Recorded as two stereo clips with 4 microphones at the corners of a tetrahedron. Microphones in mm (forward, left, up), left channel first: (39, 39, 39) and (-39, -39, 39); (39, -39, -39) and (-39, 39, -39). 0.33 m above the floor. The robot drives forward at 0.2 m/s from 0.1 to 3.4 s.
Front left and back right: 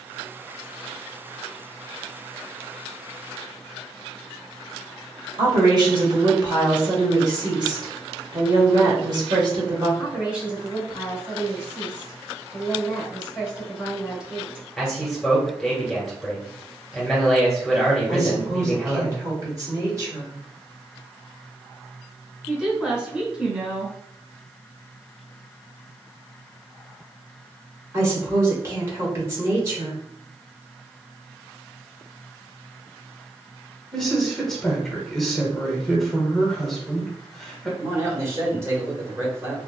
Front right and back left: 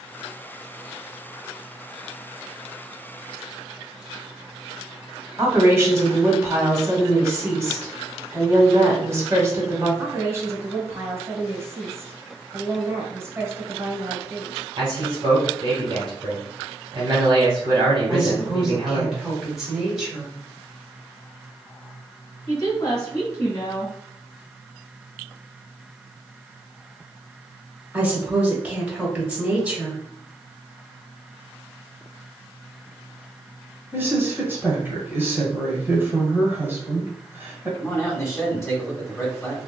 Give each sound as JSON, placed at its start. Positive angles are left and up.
{"t": 5.4, "sound": "a woman speaking", "azimuth_deg": -165, "distance_m": 1.5}
{"t": 10.0, "sound": "a woman speaking", "azimuth_deg": 155, "distance_m": 1.3}
{"t": 14.8, "sound": "a man speaking", "azimuth_deg": 135, "distance_m": 1.9}
{"t": 18.1, "sound": "a woman speaking", "azimuth_deg": -140, "distance_m": 1.6}
{"t": 22.5, "sound": "a woman speaking", "azimuth_deg": -60, "distance_m": 1.5}
{"t": 27.9, "sound": "a woman speaking", "azimuth_deg": -160, "distance_m": 1.2}
{"t": 33.9, "sound": "a woman speaking", "azimuth_deg": 130, "distance_m": 0.9}
{"t": 37.8, "sound": "a man speaking", "azimuth_deg": -90, "distance_m": 1.3}